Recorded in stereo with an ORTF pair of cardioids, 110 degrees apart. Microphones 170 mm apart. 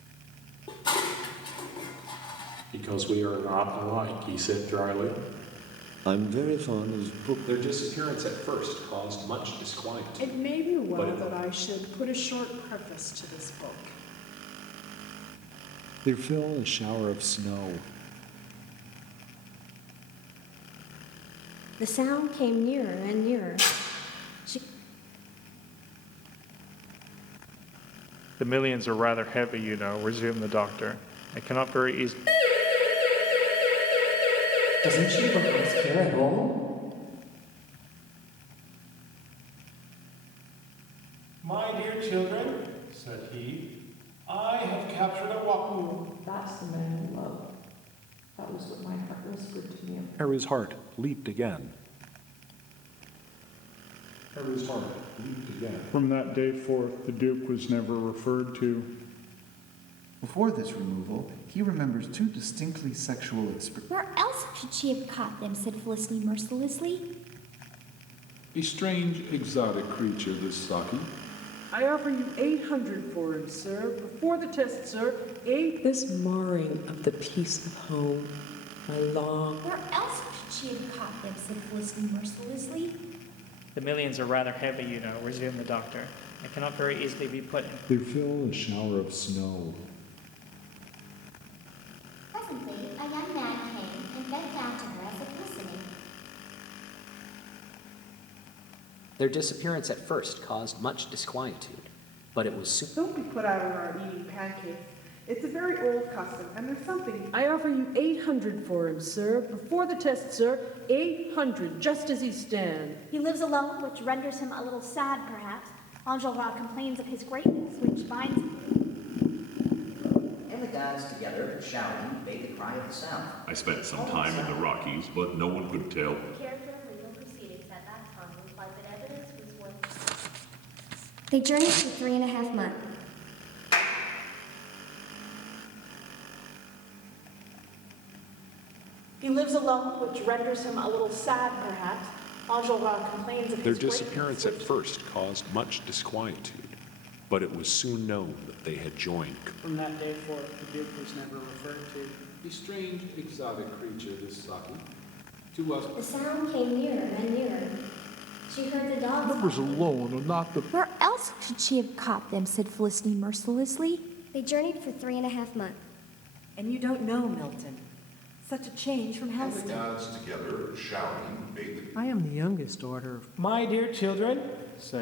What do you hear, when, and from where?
0.7 s dishes clattering: 25° left, 1.3 m
2.7 s a man speaking: 30° right, 2.5 m
6.0 s a man speaking: 45° right, 0.9 m
7.5 s a man speaking: 35° right, 2.5 m
10.2 s a woman speaking: 65° left, 1.7 m
16.1 s a man speaking: 45° right, 0.7 m
21.8 s a woman speaking: 60° left, 1.2 m
23.6 s tearing paper: 45° left, 1.5 m
28.4 s a man speaking: 5° left, 0.6 m
32.3 s a siren: 60° left, 4.5 m
34.8 s a woman speaking: 45° left, 3.5 m
41.4 s a man speaking: 40° right, 7 m
45.7 s a woman speaking: 55° left, 2.5 m
50.2 s a man speaking: 10° right, 0.5 m
54.4 s a man speaking: 20° left, 4 m
55.9 s a man speaking: 50° left, 0.7 m
60.2 s a man speaking: 65° right, 1.5 m
63.9 s a woman speaking: 35° right, 1.2 m
68.5 s a man speaking: 45° left, 1.3 m
71.7 s a woman speaking: 15° right, 2 m
75.8 s a woman speaking: 40° left, 1.1 m
79.6 s a woman speaking: 40° right, 3 m
83.8 s a man speaking: 55° left, 1.0 m
87.9 s a man speaking: 55° left, 0.9 m
92.3 s a woman speaking: 20° left, 6.5 m
99.2 s a man speaking: 25° left, 0.9 m
103.0 s a woman speaking: 5° right, 2.5 m
107.3 s a woman speaking: 20° right, 1.3 m
113.1 s a woman speaking: 15° left, 2 m
117.5 s tapping: 40° left, 0.8 m
120.5 s a man speaking: 25° left, 5 m
123.5 s a man speaking: 60° right, 2.0 m
126.3 s a woman speaking: 15° right, 7 m
129.8 s tearing paper: 65° right, 0.6 m
131.3 s a woman speaking: 65° right, 1.5 m
133.7 s a clap: 30° left, 3.5 m
139.2 s a woman speaking: 30° right, 3.5 m
143.6 s a man speaking: 55° left, 0.6 m
149.6 s a man speaking: 30° left, 3 m
152.4 s a man speaking: 40° left, 3 m
156.0 s a woman speaking: 45° left, 5.5 m
159.2 s a man speaking: 5° right, 0.5 m
160.7 s a woman speaking: 20° right, 0.5 m
164.3 s a woman speaking: 55° left, 0.7 m
166.6 s a woman speaking: 10° left, 1.6 m
169.4 s a man speaking: straight ahead, 9 m
171.9 s a woman speaking: 15° left, 0.6 m
173.4 s a man speaking: 30° left, 1.1 m